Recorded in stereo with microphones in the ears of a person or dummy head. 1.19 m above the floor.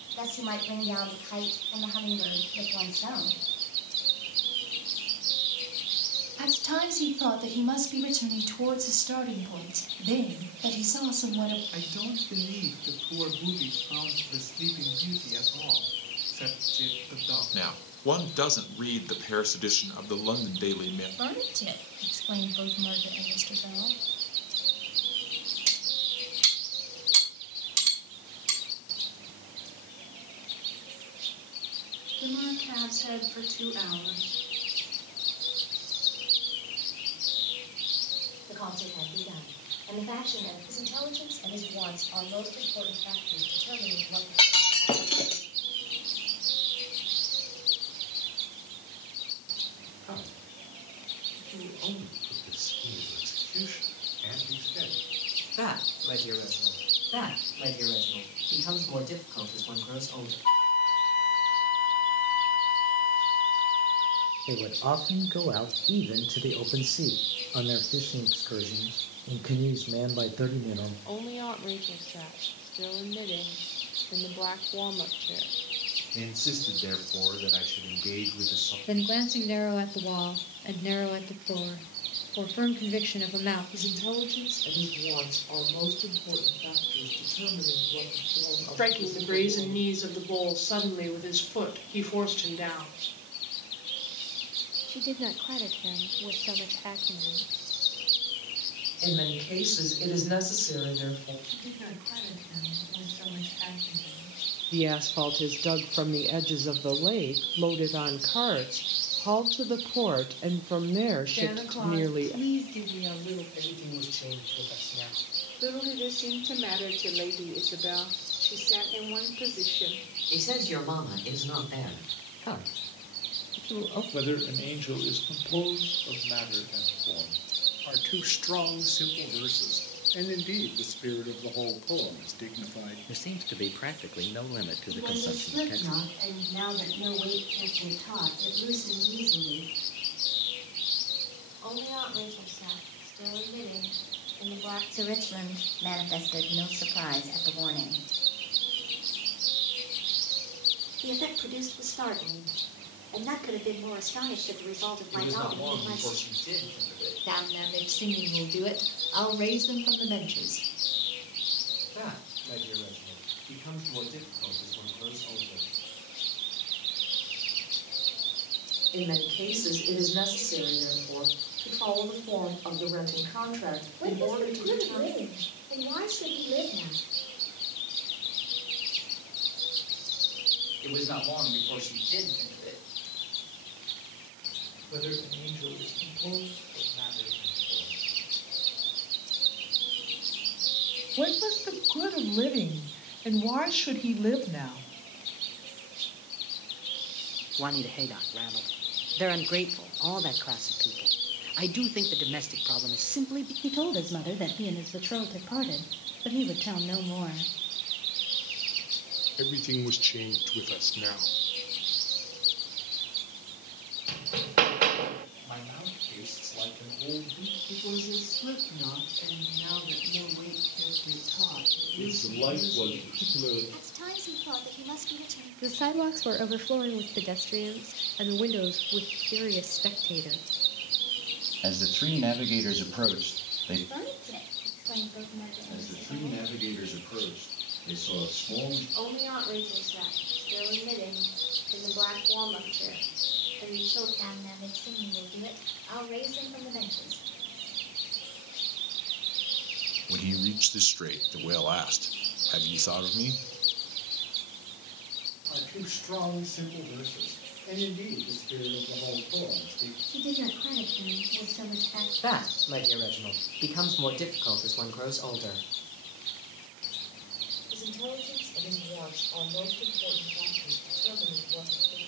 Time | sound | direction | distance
0.1 | a woman speaking | 60° left (ahead or behind) | 4 m
6.4 | a woman speaking | 60° right (ahead or behind) | 3 m
11.7 | a man speaking | 40° right (ahead or behind) | 1.6 m
17.5 | a man speaking | 65° left (ahead or behind) | 1.0 m
21.2 | a woman speaking | 70° right (ahead or behind) | 1.1 m
25.7 | cutlery clinking | 35° right (ahead or behind) | 3.5 m
32.2 | a woman speaking | 45° right (ahead or behind) | 3 m
38.5 | a woman speaking | 20° left (ahead or behind) | 2.5 m
40.7 | a woman speaking | 75° left (ahead or behind) | 5.5 m
44.4 | breaking glass | 25° left (ahead or behind) | 0.8 m
50.0 | a man speaking | 55° right (ahead or behind) | 2.5 m
55.6 | a man speaking | 75° left (ahead or behind) | 1.9 m
57.1 | a man speaking | 70° left (ahead or behind) | 4.5 m
60.5 | a flute | 45° left (ahead or behind) | 0.9 m
64.5 | a man speaking | 55° right (ahead or behind) | 0.7 m
71.0 | a woman speaking | 25° left (ahead or behind) | 0.7 m
76.1 | a man speaking | 15° left (ahead or behind) | 1.6 m
78.9 | a woman speaking | 45° left (ahead or behind) | 0.9 m
83.7 | a woman speaking | 45° left (ahead or behind) | 1.6 m
88.8 | a woman speaking | 40° left (ahead or behind) | 2 m
94.9 | a woman speaking | 20° right (ahead or behind) | 0.7 m
99.0 | a woman speaking | 80° left | 5.5 m
101.4 | a woman speaking | 15° right (ahead or behind) | 4.5 m
104.7 | a woman speaking | 20° right (ahead or behind) | 0.5 m
111.4 | a woman speaking | 60° left (ahead or behind) | 2 m
113.5 | a man speaking | 70° left (ahead or behind) | 5 m
115.6 | a woman speaking | 5° left (ahead or behind) | 1.1 m
120.3 | a man speaking | 70° left (ahead or behind) | 5 m
122.4 | a man speaking | 30° left (ahead or behind) | 1.4 m
124.1 | a man speaking | 30° left (ahead or behind) | 1.3 m
127.8 | a man speaking | 60° left (ahead or behind) | 1.2 m
133.1 | a man speaking | 45° left (ahead or behind) | 0.6 m
134.9 | a woman speaking | 55° right (ahead or behind) | 3.5 m
141.6 | a woman speaking | 75° left (ahead or behind) | 4 m
144.9 | a woman speaking | 10° left (ahead or behind) | 1.6 m
151.0 | a woman speaking | 40° right (ahead or behind) | 3.5 m
155.1 | a man speaking | 75° left (ahead or behind) | 3.5 m
157.3 | a woman speaking | 70° left (ahead or behind) | 1.8 m
161.9 | a man speaking | 30° left (ahead or behind) | 2.5 m
168.9 | a woman speaking | 35° right (ahead or behind) | 3 m
174.0 | a woman speaking | 45° right (ahead or behind) | 3.5 m
180.8 | a man speaking | 60° left (ahead or behind) | 4.5 m
184.9 | a man speaking | 55° left (ahead or behind) | 4.5 m
191.2 | a woman speaking | 5° left (ahead or behind) | 1.4 m
197.6 | a man speaking | 5° right (ahead or behind) | 0.6 m
203.6 | a woman speaking | 10° left (ahead or behind) | 0.8 m
209.4 | a man speaking | 60° left (ahead or behind) | 0.7 m
214.1 | hammering | 45° right (ahead or behind) | 0.6 m
215.4 | a man speaking | 45° left (ahead or behind) | 3 m
217.7 | a woman speaking | 65° left (ahead or behind) | 1.6 m
222.0 | a man speaking | 40° left (ahead or behind) | 1.3 m
223.7 | a woman speaking | 65° right (ahead or behind) | 1.3 m
225.6 | a woman speaking | 40° right (ahead or behind) | 0.5 m
231.6 | a man speaking | 15° right (ahead or behind) | 1.1 m
233.9 | a woman speaking | 20° left (ahead or behind) | 1.4 m
235.7 | a man speaking | 40° left (ahead or behind) | 4 m
238.9 | a woman speaking | 35° right (ahead or behind) | 3.5 m
244.2 | a woman speaking | 70° left (ahead or behind) | 4.5 m
250.1 | a man speaking | 75° right (ahead or behind) | 0.7 m
255.5 | a man speaking | 80° left | 3 m
260.1 | a woman speaking | 45° right (ahead or behind) | 2 m
262.2 | a man speaking | 20° left (ahead or behind) | 1.5 m
267.7 | a woman speaking | 50° left (ahead or behind) | 5 m